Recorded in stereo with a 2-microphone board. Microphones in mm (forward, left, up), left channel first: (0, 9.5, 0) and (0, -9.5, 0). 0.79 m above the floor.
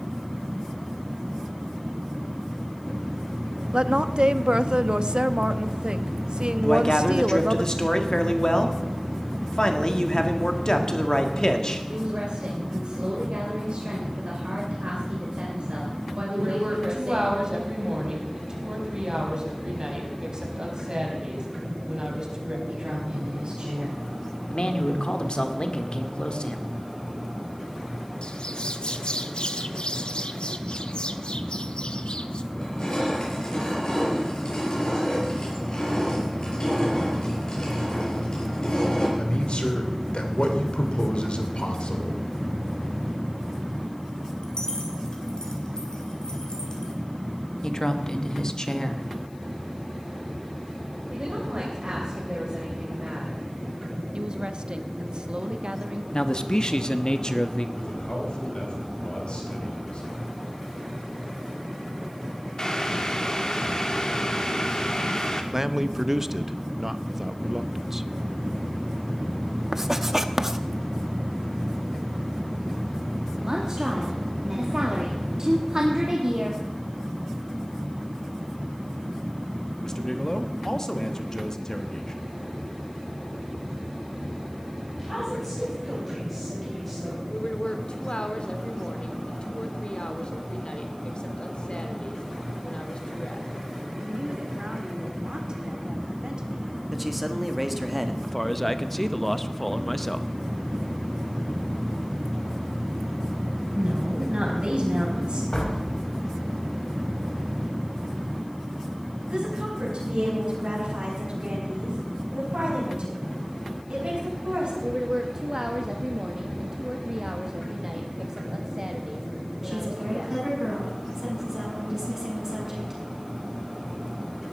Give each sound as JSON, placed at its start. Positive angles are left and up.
{"t": 3.7, "sound": "a woman speaking", "side_deg": -60, "distance_m": 0.7}
{"t": 6.6, "sound": "a man speaking", "side_deg": 35, "distance_m": 1.9}
{"t": 11.9, "sound": "a woman speaking", "side_deg": -80, "distance_m": 3.5}
{"t": 16.3, "sound": "a woman speaking", "side_deg": -45, "distance_m": 4.5}
{"t": 22.7, "sound": "a woman speaking", "side_deg": -60, "distance_m": 4.5}
{"t": 24.5, "sound": "a man speaking", "side_deg": 70, "distance_m": 1.7}
{"t": 28.2, "sound": "a bird", "side_deg": 70, "distance_m": 0.8}
{"t": 32.5, "sound": "crushing", "side_deg": 55, "distance_m": 7.0}
{"t": 39.2, "sound": "a man speaking", "side_deg": 75, "distance_m": 2.5}
{"t": 44.4, "sound": "keys jangling", "side_deg": 55, "distance_m": 3.5}
{"t": 47.6, "sound": "a woman speaking", "side_deg": 40, "distance_m": 1.4}
{"t": 51.1, "sound": "a woman speaking", "side_deg": -55, "distance_m": 3.5}
{"t": 54.1, "sound": "a woman speaking", "side_deg": -55, "distance_m": 1.0}
{"t": 56.1, "sound": "a man speaking", "side_deg": 55, "distance_m": 1.1}
{"t": 57.8, "sound": "a man speaking", "side_deg": 75, "distance_m": 4.5}
{"t": 62.6, "sound": "boiling", "side_deg": 45, "distance_m": 1.8}
{"t": 65.5, "sound": "a man speaking", "side_deg": -20, "distance_m": 0.7}
{"t": 69.7, "sound": "writing", "side_deg": -15, "distance_m": 0.8}
{"t": 73.4, "sound": "a woman speaking", "side_deg": -40, "distance_m": 1.9}
{"t": 79.8, "sound": "a man speaking", "side_deg": 35, "distance_m": 1.5}
{"t": 85.0, "sound": "a woman speaking", "side_deg": 15, "distance_m": 4.0}
{"t": 87.3, "sound": "a woman speaking", "side_deg": 70, "distance_m": 2.5}
{"t": 94.0, "sound": "a woman speaking", "side_deg": -60, "distance_m": 2.5}
{"t": 96.9, "sound": "a man speaking", "side_deg": 0, "distance_m": 1.4}
{"t": 98.2, "sound": "a man speaking", "side_deg": 10, "distance_m": 0.8}
{"t": 103.7, "sound": "a woman speaking", "side_deg": -70, "distance_m": 5.0}
{"t": 105.5, "sound": "a door slam", "side_deg": 70, "distance_m": 3.5}
{"t": 109.3, "sound": "a woman speaking", "side_deg": -75, "distance_m": 6.0}
{"t": 114.8, "sound": "a woman speaking", "side_deg": -30, "distance_m": 1.1}
{"t": 119.6, "sound": "a woman speaking", "side_deg": -10, "distance_m": 7.5}